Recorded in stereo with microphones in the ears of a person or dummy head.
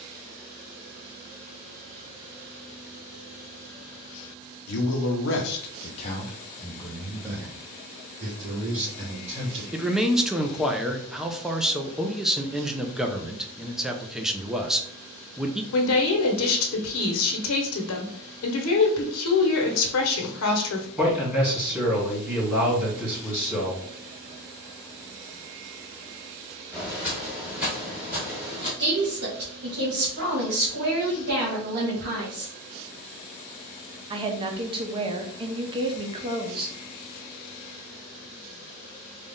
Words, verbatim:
You will arrest the Count and bring him back, if there is an attempted... It remains to inquire how far so odious an engine of government, in its application to us, would... When Diana dished the peas, she tasted them, and a very peculiar expression crossed her... Quite unnecessarily, he allowed that this was so. Davy slipped and came sprawling squarely down on the lemon pies. I had nothing to wear, and you gave me clothes.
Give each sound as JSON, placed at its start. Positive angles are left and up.
{"t": 4.7, "sound": "a man speaking", "side_deg": 80, "distance_m": 0.9}
{"t": 9.7, "sound": "a man speaking", "side_deg": -5, "distance_m": 0.6}
{"t": 15.7, "sound": "a woman speaking", "side_deg": 85, "distance_m": 1.1}
{"t": 21.0, "sound": "a man speaking", "side_deg": -10, "distance_m": 2.5}
{"t": 26.7, "sound": "footsteps", "side_deg": 0, "distance_m": 1.7}
{"t": 28.8, "sound": "a woman speaking", "side_deg": -65, "distance_m": 1.6}
{"t": 34.1, "sound": "a woman speaking", "side_deg": -25, "distance_m": 0.6}